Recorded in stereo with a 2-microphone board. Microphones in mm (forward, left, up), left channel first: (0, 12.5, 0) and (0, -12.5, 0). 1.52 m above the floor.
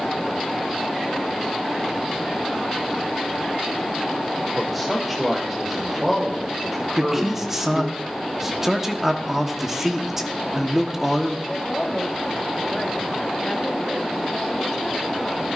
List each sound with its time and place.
4.5 s a man speaking: 10° right (ahead or behind), 4 m
7.0 s a man speaking: 15° right (ahead or behind), 1.4 m
11.5 s a woman speaking: 20° left (ahead or behind), 2 m